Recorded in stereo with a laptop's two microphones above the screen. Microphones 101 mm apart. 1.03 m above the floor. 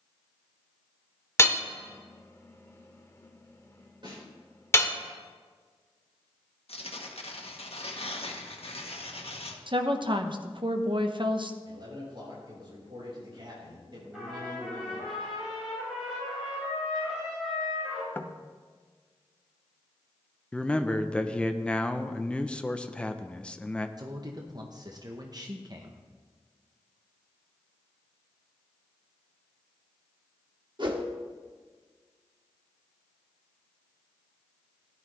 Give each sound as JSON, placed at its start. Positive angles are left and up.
{"t": 1.4, "sound": "hammering", "side_deg": 25, "distance_m": 0.7}
{"t": 4.0, "sound": "a snare drum", "side_deg": -50, "distance_m": 4.0}
{"t": 6.7, "sound": "tearing paper", "side_deg": 75, "distance_m": 1.2}
{"t": 9.7, "sound": "a woman speaking", "side_deg": -50, "distance_m": 0.8}
{"t": 11.6, "sound": "a man speaking", "side_deg": -50, "distance_m": 4.0}
{"t": 14.1, "sound": "a trumpet", "side_deg": 0, "distance_m": 3.5}
{"t": 18.1, "sound": "knocking", "side_deg": 20, "distance_m": 0.7}
{"t": 20.5, "sound": "a man speaking", "side_deg": 10, "distance_m": 0.5}
{"t": 24.0, "sound": "a man speaking", "side_deg": -40, "distance_m": 0.8}
{"t": 30.8, "sound": "a whoosh", "side_deg": -50, "distance_m": 1.2}